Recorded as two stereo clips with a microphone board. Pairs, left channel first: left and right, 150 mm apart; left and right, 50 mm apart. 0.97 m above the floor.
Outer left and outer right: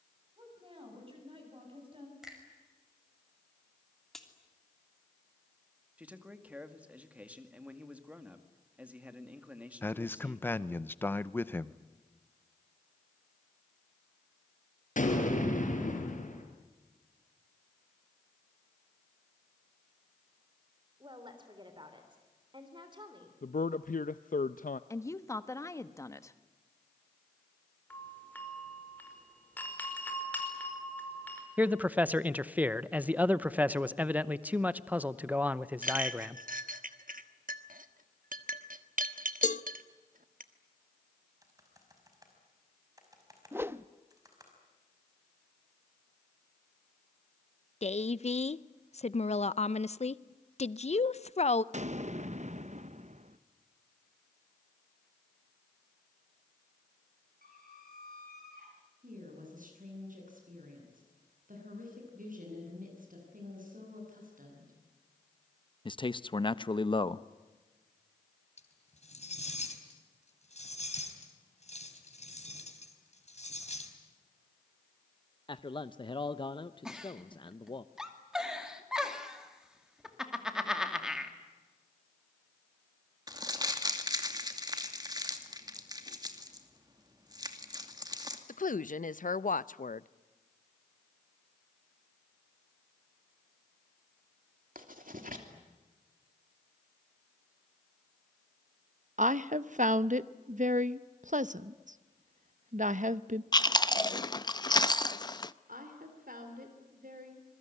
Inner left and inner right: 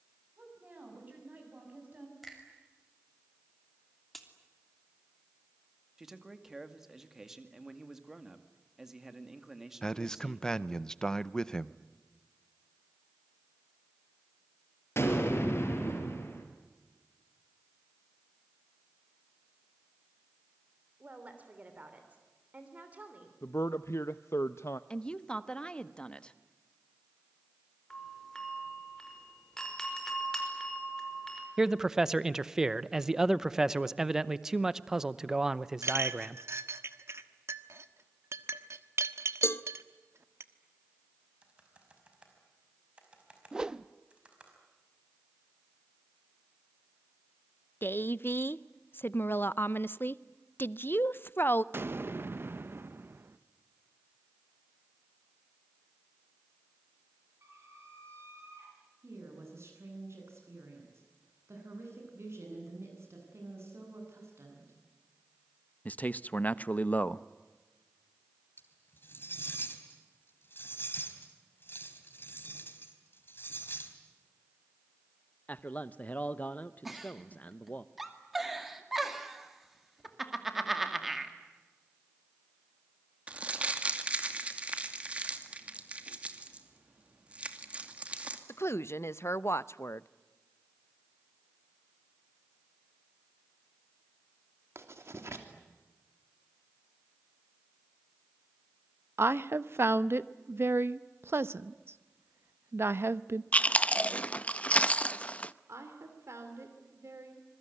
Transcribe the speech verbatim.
What now? What's your night walk has done? She took great care of his education, and when he was grown up, as he had an inclination Had to his receive, companions died with him? Well, let's forget about it. And now tell me. The bird appeared a third time. And you thought that I had done it. Here the professor interfered, as the other professor was evidently too much puzzled to go on with his diagram. Davy, said Marilla ominously, did you throw... Here was a strange experience, the horrific vision in the midst of things so accustomed. His tastes were naturally low. After lunch, they had all gone out to the stones and the wall. Seclusion is her watchword. I have found it very pleasant, and I have been... I have found it very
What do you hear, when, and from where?
0.4 s a woman speaking: 40° right (ahead or behind), 9 m
2.2 s a finger snap: 5° right (ahead or behind), 6 m
4.1 s a crack: centre (ahead or behind), 3 m
6.0 s a man speaking: 10° right (ahead or behind), 2 m
9.8 s a man speaking: 15° left (ahead or behind), 0.8 m
15.0 s an explosion: 65° left (ahead or behind), 4.5 m
21.0 s a woman speaking: 35° right (ahead or behind), 3 m
23.4 s a man speaking: 75° left (ahead or behind), 0.6 m
24.9 s a woman speaking: 20° left (ahead or behind), 1.1 m
27.9 s a doorbell: 10° left (ahead or behind), 5 m
31.6 s a man speaking: 10° right (ahead or behind), 0.8 m
35.8 s a clink: 75° right (ahead or behind), 1.3 m
39.4 s a cowbell: 65° left (ahead or behind), 0.8 m
41.4 s typing on a keyboard: 25° right (ahead or behind), 5.5 m
43.5 s a whoosh: 15° right (ahead or behind), 0.7 m
47.8 s a woman speaking: 50° left (ahead or behind), 0.6 m
51.7 s an explosion: 55° right (ahead or behind), 0.9 m
57.4 s a squeak: 85° right, 8 m
59.0 s a woman speaking: 70° right (ahead or behind), 9 m
65.8 s a man speaking: 35° left (ahead or behind), 0.7 m
68.6 s cutlery clinking: 50° left (ahead or behind), 3.5 m
75.5 s a man speaking: 35° left (ahead or behind), 0.6 m
76.8 s a giggle: 5° right (ahead or behind), 2.5 m
83.3 s crumpling: 30° right (ahead or behind), 2.5 m
88.5 s a woman speaking: 70° left (ahead or behind), 0.6 m
94.8 s writing: 70° right (ahead or behind), 3 m
99.2 s a woman speaking: 60° right (ahead or behind), 0.8 m
103.5 s chewing: 30° left (ahead or behind), 0.7 m
105.7 s a woman speaking: 80° right, 3.5 m